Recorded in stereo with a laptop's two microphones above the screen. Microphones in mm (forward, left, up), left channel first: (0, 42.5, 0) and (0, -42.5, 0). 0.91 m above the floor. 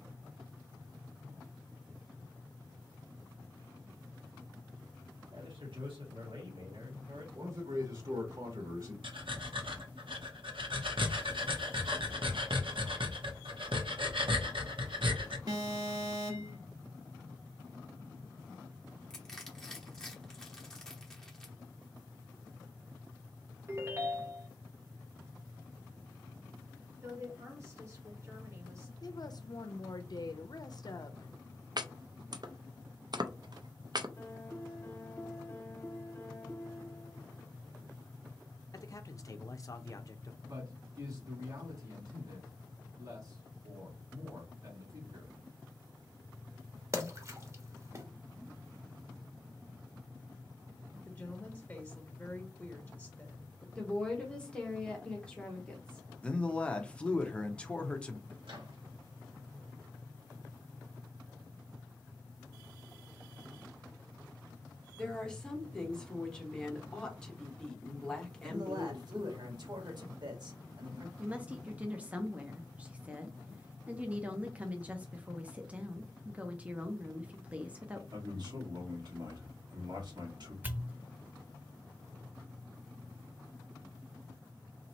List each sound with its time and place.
5.3 s a man speaking: 80° right, 1.6 m
7.3 s a man speaking: 55° right (ahead or behind), 1.6 m
9.0 s breathing: 85° right, 0.9 m
15.5 s an alarm: 55° right (ahead or behind), 1.1 m
19.1 s crushing: 5° left (ahead or behind), 1.1 m
23.7 s a ringtone: 35° right (ahead or behind), 0.6 m
27.0 s a woman speaking: 35° right (ahead or behind), 1.7 m
29.0 s a woman speaking: 50° left (ahead or behind), 0.6 m
31.8 s chopping: 55° right (ahead or behind), 0.6 m
34.2 s a piano: 25° left (ahead or behind), 1.2 m
38.7 s a man speaking: 40° left (ahead or behind), 0.5 m
40.5 s a man speaking: 45° right (ahead or behind), 2.5 m
46.9 s a splash: 40° right (ahead or behind), 1.1 m
51.0 s a woman speaking: 25° left (ahead or behind), 1.1 m
53.8 s a woman speaking: 10° left (ahead or behind), 1.0 m
56.2 s a man speaking: 15° left (ahead or behind), 0.6 m
58.4 s a microwave: 75° right (ahead or behind), 1.6 m
65.0 s a woman speaking: 10° left (ahead or behind), 0.9 m
68.4 s a man speaking: 60° right (ahead or behind), 1.8 m
71.2 s a woman speaking: 15° right (ahead or behind), 0.6 m
78.1 s a man speaking: 55° right (ahead or behind), 1.6 m
80.6 s a pop: 20° right (ahead or behind), 0.7 m